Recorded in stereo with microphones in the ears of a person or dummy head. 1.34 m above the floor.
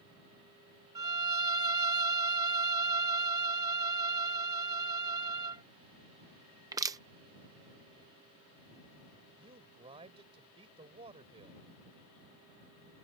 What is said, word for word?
You bribed it to beat the water bill.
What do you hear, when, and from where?
0.9 s a violin: 25° right (ahead or behind)
6.7 s crushing: 20° right (ahead or behind)
9.4 s a man speaking: 30° right (ahead or behind)